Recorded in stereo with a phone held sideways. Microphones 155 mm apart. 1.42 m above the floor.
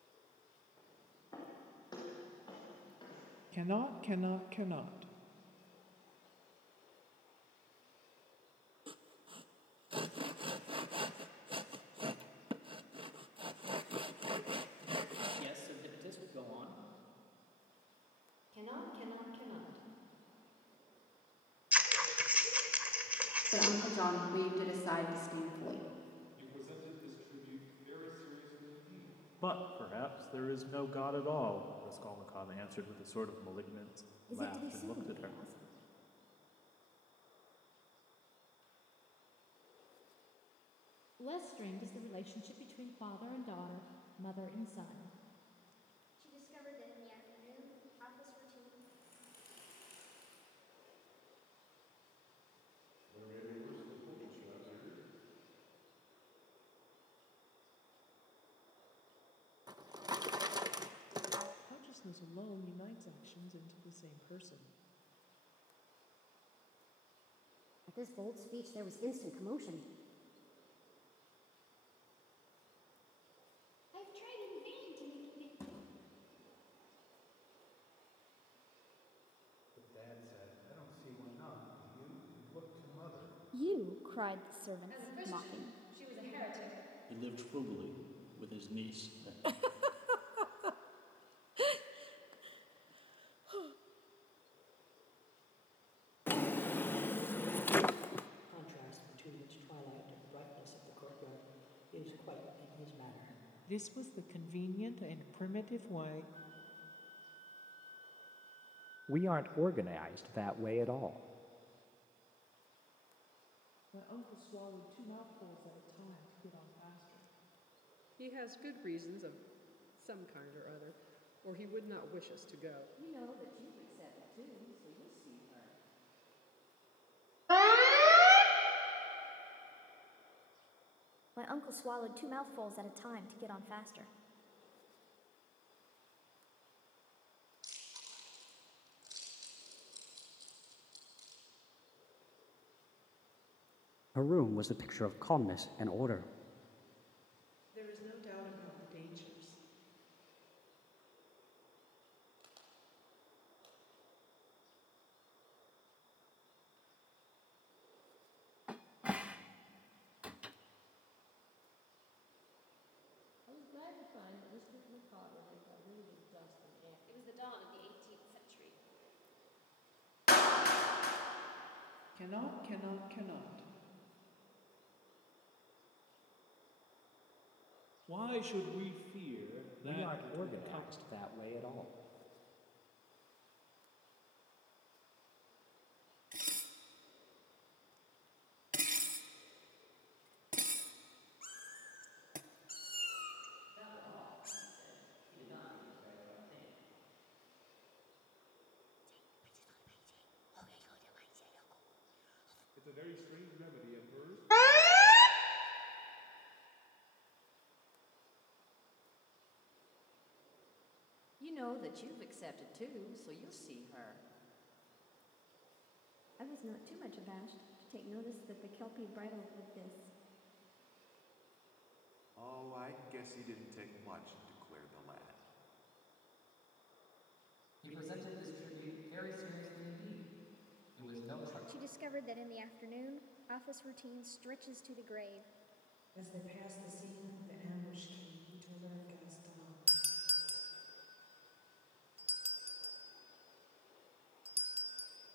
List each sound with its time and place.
0.8 s footsteps: 20° left (ahead or behind), 9.5 m; by 3.2 s 35° left (ahead or behind), 9.5 m
3.5 s a woman speaking: 55° right (ahead or behind), 1.1 m
8.9 s sawing: 35° right (ahead or behind), 0.7 m
15.3 s a man speaking: 50° right (ahead or behind), 3.5 m
18.5 s a woman speaking: 45° right (ahead or behind), 5 m
21.7 s scissors: 10° right (ahead or behind), 1.6 m
23.5 s a woman speaking: 20° left (ahead or behind), 4 m
26.4 s a man speaking: 50° right (ahead or behind), 8.5 m
29.4 s a man speaking: 20° left (ahead or behind), 1.4 m
34.3 s a woman speaking: 15° right (ahead or behind), 2.5 m
41.2 s a woman speaking: 45° left (ahead or behind), 1.3 m
46.2 s a woman speaking: 5° left (ahead or behind), 4.5 m
48.8 s a bird: 70° left (ahead or behind), 7.5 m
53.1 s a man speaking: 80° right, 6.5 m
59.7 s a drawer: 25° right (ahead or behind), 0.7 m
61.6 s a woman speaking: 50° left (ahead or behind), 1.4 m
67.9 s a woman speaking: 20° right (ahead or behind), 1.1 m
73.9 s a man speaking: 40° left (ahead or behind), 4.5 m
75.6 s a thud: 15° left (ahead or behind), 4.5 m
79.8 s a man speaking: 20° left (ahead or behind), 6.5 m
83.5 s a woman speaking: 35° right (ahead or behind), 0.9 m
84.9 s a woman speaking: 60° right (ahead or behind), 8 m
87.1 s a man speaking: 40° right (ahead or behind), 3 m
89.4 s a giggle: 35° right (ahead or behind), 0.5 m
96.3 s a drawer: 15° left (ahead or behind), 0.5 m
98.5 s a man speaking: 45° left (ahead or behind), 4 m
103.7 s a woman speaking: 50° left (ahead or behind), 1.3 m
106.3 s a flute: 40° right (ahead or behind), 1.3 m
109.1 s a man speaking: 10° right (ahead or behind), 0.5 m
113.9 s a woman speaking: 65° left (ahead or behind), 2 m
118.2 s a woman speaking: 70° right (ahead or behind), 1.3 m
123.0 s a woman speaking: 20° right (ahead or behind), 2.5 m
127.5 s an alarm: 20° right (ahead or behind), 1.7 m
131.4 s a woman speaking: 10° right (ahead or behind), 1.3 m
137.6 s chewing: 25° right (ahead or behind), 6.5 m
144.2 s a man speaking: 20° left (ahead or behind), 0.5 m
147.7 s a woman speaking: 80° left, 4.5 m
152.4 s a crack: 35° right (ahead or behind), 4.5 m
158.7 s a cupboard door: 10° right (ahead or behind), 0.6 m
163.5 s a woman speaking: 35° right (ahead or behind), 2.5 m
167.1 s a woman speaking: 55° left (ahead or behind), 3 m
170.3 s a clap: 85° left, 3 m
172.2 s a woman speaking: 70° right (ahead or behind), 3 m
178.1 s a man speaking: 45° right (ahead or behind), 1.7 m
179.8 s a man speaking: 35° left (ahead or behind), 1.6 m
186.3 s dishes clattering: 60° right (ahead or behind), 0.9 m
191.4 s a cat meowing: 70° left (ahead or behind), 1.8 m
193.7 s a man speaking: 75° right (ahead or behind), 7 m
199.1 s whispering: 5° left (ahead or behind), 1.4 m
202.8 s a man speaking: 80° right, 2.0 m
204.5 s an alarm: 20° left (ahead or behind), 0.8 m
211.4 s a woman speaking: centre (ahead or behind), 2.5 m
216.4 s a woman speaking: 10° right (ahead or behind), 2 m
222.4 s a man speaking: 15° right (ahead or behind), 3 m
227.8 s a man speaking: 30° left (ahead or behind), 9 m
231.7 s a woman speaking: 65° right (ahead or behind), 0.8 m
236.2 s a woman speaking: 65° right (ahead or behind), 6 m
239.9 s a doorbell: 40° right (ahead or behind), 1.4 m